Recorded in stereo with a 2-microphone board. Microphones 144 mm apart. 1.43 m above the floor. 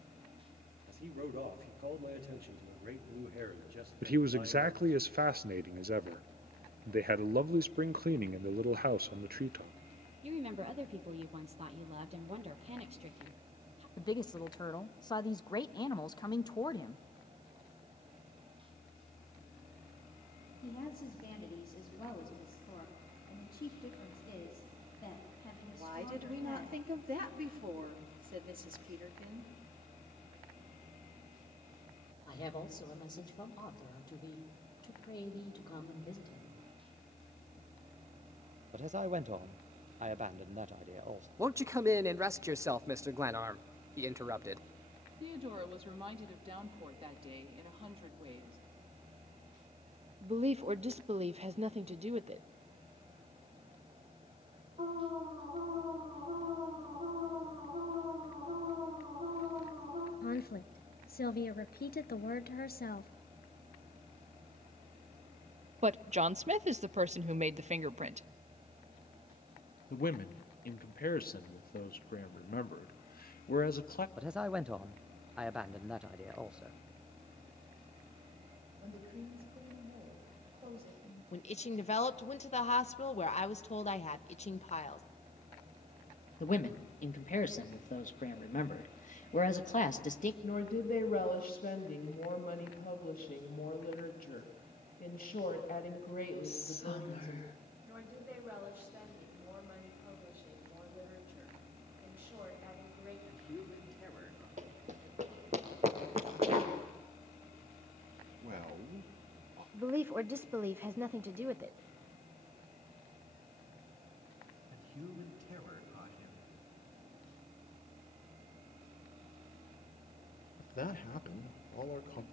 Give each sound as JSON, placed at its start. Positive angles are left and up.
{"t": 0.9, "sound": "a man speaking", "side_deg": -85, "distance_m": 2.5}
{"t": 4.0, "sound": "a man speaking", "side_deg": -80, "distance_m": 0.5}
{"t": 10.2, "sound": "a woman speaking", "side_deg": -45, "distance_m": 1.3}
{"t": 14.0, "sound": "a woman speaking", "side_deg": 25, "distance_m": 0.9}
{"t": 20.6, "sound": "a woman speaking", "side_deg": 30, "distance_m": 3.5}
{"t": 25.7, "sound": "a woman speaking", "side_deg": -65, "distance_m": 3.5}
{"t": 32.3, "sound": "a man speaking", "side_deg": 25, "distance_m": 3.0}
{"t": 38.7, "sound": "a man speaking", "side_deg": -50, "distance_m": 0.6}
{"t": 41.4, "sound": "a man speaking", "side_deg": -20, "distance_m": 0.6}
{"t": 45.2, "sound": "a woman speaking", "side_deg": -35, "distance_m": 2.5}
{"t": 50.2, "sound": "a woman speaking", "side_deg": -45, "distance_m": 0.7}
{"t": 54.8, "sound": "an alarm", "side_deg": -45, "distance_m": 3.5}
{"t": 60.2, "sound": "a woman speaking", "side_deg": 85, "distance_m": 0.8}
{"t": 65.8, "sound": "a woman speaking", "side_deg": -50, "distance_m": 0.6}
{"t": 69.9, "sound": "a man speaking", "side_deg": 75, "distance_m": 1.1}
{"t": 74.2, "sound": "a man speaking", "side_deg": -5, "distance_m": 0.5}
{"t": 78.8, "sound": "a woman speaking", "side_deg": -40, "distance_m": 6.5}
{"t": 81.3, "sound": "a woman speaking", "side_deg": 45, "distance_m": 1.0}
{"t": 86.4, "sound": "a man speaking", "side_deg": 55, "distance_m": 1.6}
{"t": 90.4, "sound": "a woman speaking", "side_deg": 65, "distance_m": 2.0}
{"t": 96.4, "sound": "whispering", "side_deg": 40, "distance_m": 1.9}
{"t": 97.8, "sound": "a woman speaking", "side_deg": -15, "distance_m": 8.0}
{"t": 103.2, "sound": "a man speaking", "side_deg": 0, "distance_m": 3.5}
{"t": 104.6, "sound": "running footsteps", "side_deg": -55, "distance_m": 2.5}
{"t": 108.4, "sound": "a man speaking", "side_deg": -70, "distance_m": 1.5}
{"t": 109.7, "sound": "a woman speaking", "side_deg": -15, "distance_m": 0.8}
{"t": 114.7, "sound": "a man speaking", "side_deg": -60, "distance_m": 3.5}
{"t": 120.6, "sound": "a man speaking", "side_deg": 65, "distance_m": 1.2}